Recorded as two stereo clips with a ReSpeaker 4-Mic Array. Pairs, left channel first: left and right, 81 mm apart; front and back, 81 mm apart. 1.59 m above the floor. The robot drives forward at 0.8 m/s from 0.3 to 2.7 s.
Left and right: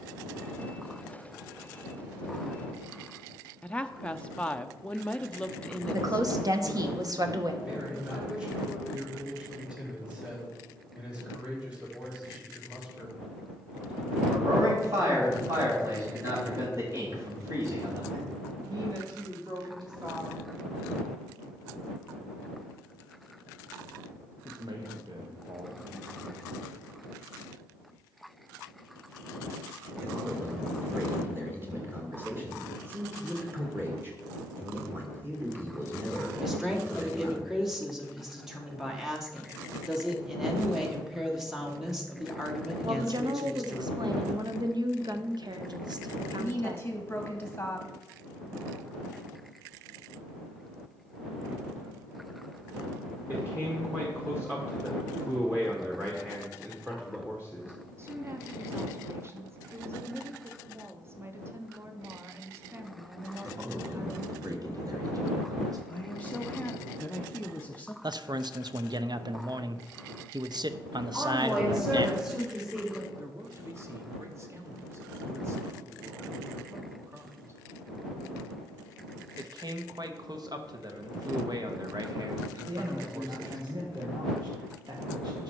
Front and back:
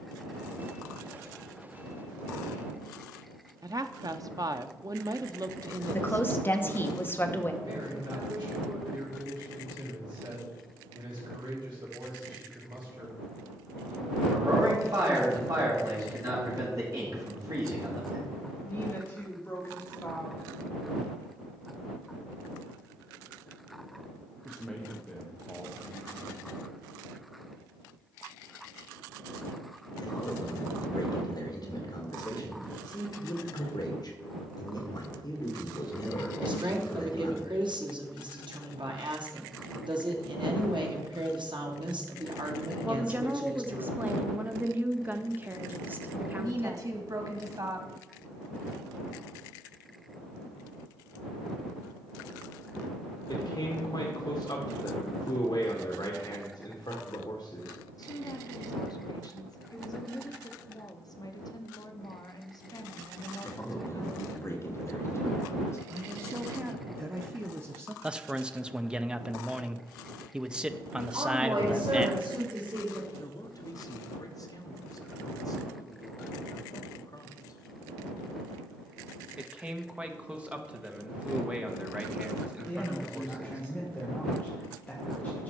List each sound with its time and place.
3.6 s a woman speaking: 160° left, 0.5 m
5.9 s a woman speaking: 60° right, 1.0 m
7.6 s a man speaking: 165° right, 4 m
14.3 s a man speaking: 135° right, 4 m
18.6 s a woman speaking: 65° right, 3 m
24.4 s a man speaking: 85° right, 0.8 m
30.0 s a man speaking: 30° right, 2 m
36.4 s a woman speaking: 175° right, 1.6 m
42.8 s a woman speaking: 115° right, 0.7 m
46.4 s a woman speaking: 150° left, 1.8 m
53.3 s a man speaking: 20° right, 1.3 m
58.0 s a woman speaking: 35° right, 0.8 m
63.4 s a man speaking: 55° right, 1.4 m
65.9 s a man speaking: 140° left, 0.6 m
68.0 s a man speaking: 100° right, 0.5 m
71.1 s a woman speaking: 175° right, 2.5 m
73.2 s a man speaking: 35° right, 1.0 m
79.4 s a man speaking: 105° right, 1.1 m
82.7 s a man speaking: 70° right, 1.8 m